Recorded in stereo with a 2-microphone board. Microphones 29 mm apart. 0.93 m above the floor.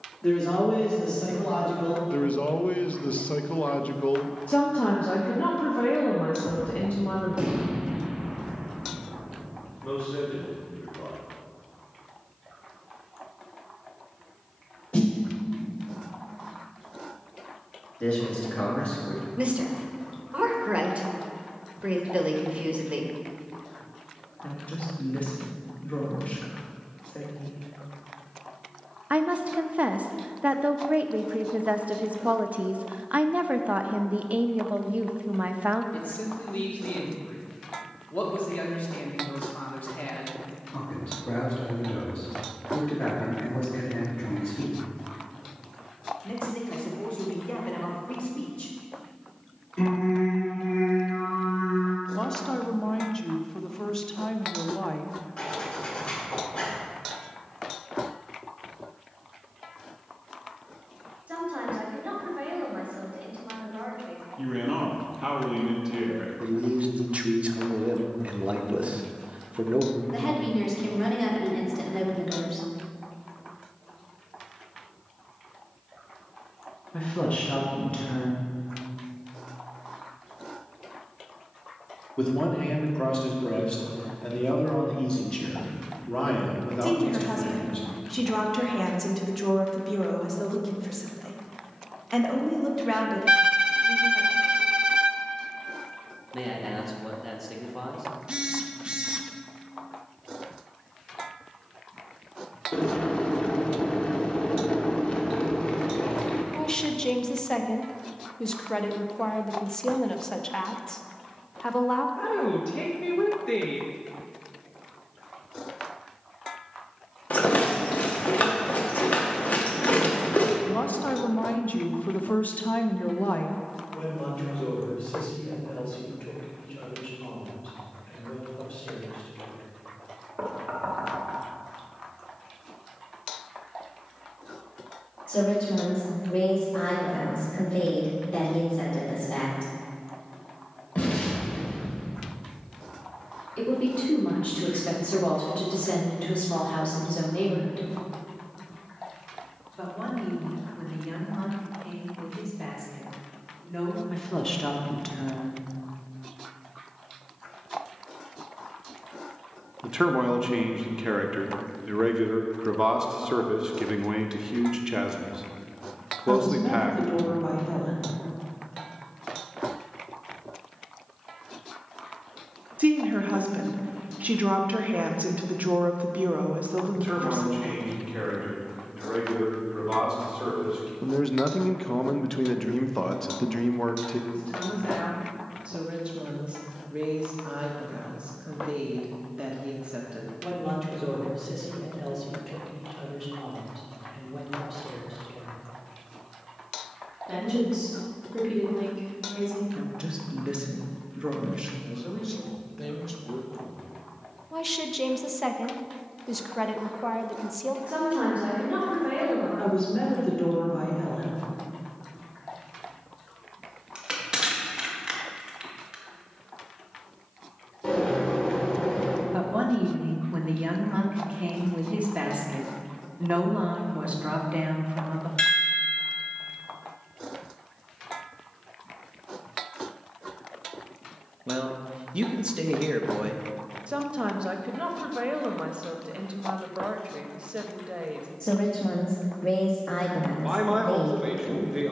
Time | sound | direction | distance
0.2 | a man speaking | 40° left (ahead or behind) | 1.4 m
2.1 | a man speaking | 50° left (ahead or behind) | 0.5 m
4.5 | a woman speaking | 65° left (ahead or behind) | 0.9 m
6.4 | a gunshot | 35° right (ahead or behind) | 1.7 m
9.8 | a man speaking | 65° left (ahead or behind) | 1.8 m
14.9 | a snare drum | 45° left (ahead or behind) | 2.5 m
18.0 | a man speaking | 50° left (ahead or behind) | 1.8 m
19.4 | a woman speaking | 55° right (ahead or behind) | 1.3 m
24.4 | a woman speaking | 50° left (ahead or behind) | 1.5 m
29.1 | a woman speaking | 65° right (ahead or behind) | 0.5 m
35.9 | a man speaking | 80° left | 1.5 m
40.7 | a man speaking | 65° left (ahead or behind) | 1.7 m
46.2 | a man speaking | 55° left (ahead or behind) | 1.8 m
49.8 | singing | 50° left (ahead or behind) | 2.0 m
52.1 | a woman speaking | 15° left (ahead or behind) | 0.7 m
55.4 | a zipper | 45° left (ahead or behind) | 2.5 m
61.3 | a woman speaking | 60° right (ahead or behind) | 2.5 m
64.4 | a man speaking | 10° right (ahead or behind) | 1.3 m
66.4 | a man speaking | 55° right (ahead or behind) | 0.8 m
70.1 | a woman speaking | 5° left (ahead or behind) | 1.6 m
76.9 | a woman speaking | 50° left (ahead or behind) | 1.3 m
82.2 | a man speaking | 40° left (ahead or behind) | 1.5 m
86.8 | a woman speaking | 5° left (ahead or behind) | 1.2 m
93.3 | a violin | 40° right (ahead or behind) | 0.6 m
96.3 | a man speaking | centre (ahead or behind) | 1.1 m
98.3 | a phone buzzing | 40° right (ahead or behind) | 0.6 m
102.7 | boiling | 45° left (ahead or behind) | 0.9 m
106.5 | a woman speaking | 20° left (ahead or behind) | 0.7 m
112.2 | a woman speaking | 35° left (ahead or behind) | 0.7 m
117.3 | a rattle | 75° left (ahead or behind) | 0.9 m
120.7 | a woman speaking | 75° left (ahead or behind) | 0.6 m
123.9 | a man speaking | 70° left (ahead or behind) | 3 m
130.4 | knocking | 50° right (ahead or behind) | 1.3 m
135.3 | a woman speaking | 60° left (ahead or behind) | 3.5 m
140.9 | an explosion | 80° left | 2 m
143.6 | a woman speaking | 60° left (ahead or behind) | 2.5 m
149.7 | a woman speaking | 10° left (ahead or behind) | 2.5 m
154.1 | a woman speaking | 10° left (ahead or behind) | 1.0 m
159.8 | a man speaking | 30° right (ahead or behind) | 0.6 m
166.3 | a woman speaking | 15° left (ahead or behind) | 1.5 m
172.8 | a woman speaking | 70° right (ahead or behind) | 0.8 m
176.9 | a man speaking | 20° right (ahead or behind) | 2.5 m
181.0 | a man speaking | 10° left (ahead or behind) | 0.5 m
184.3 | a woman speaking | 65° left (ahead or behind) | 2 m
185.7 | a woman speaking | 45° right (ahead or behind) | 1.0 m
190.4 | a man speaking | 5° left (ahead or behind) | 2 m
197.3 | a woman speaking | 20° right (ahead or behind) | 2.5 m
199.8 | a woman speaking | 30° right (ahead or behind) | 1.1 m
201.8 | a man speaking | 10° left (ahead or behind) | 1.4 m
204.5 | a woman speaking | centre (ahead or behind) | 0.6 m
207.9 | a woman speaking | 45° right (ahead or behind) | 2.5 m
209.6 | a woman speaking | 30° left (ahead or behind) | 2.5 m
213.9 | crushing | 25° right (ahead or behind) | 1.2 m
217.8 | boiling | 40° left (ahead or behind) | 1.8 m
219.3 | a woman speaking | 50° right (ahead or behind) | 1.2 m
225.4 | a chime | 40° left (ahead or behind) | 3 m
231.5 | a man speaking | 35° right (ahead or behind) | 0.7 m
233.9 | a woman speaking | 45° right (ahead or behind) | 0.8 m
238.4 | a woman speaking | 30° left (ahead or behind) | 0.7 m
240.4 | a man speaking | 15° right (ahead or behind) | 0.7 m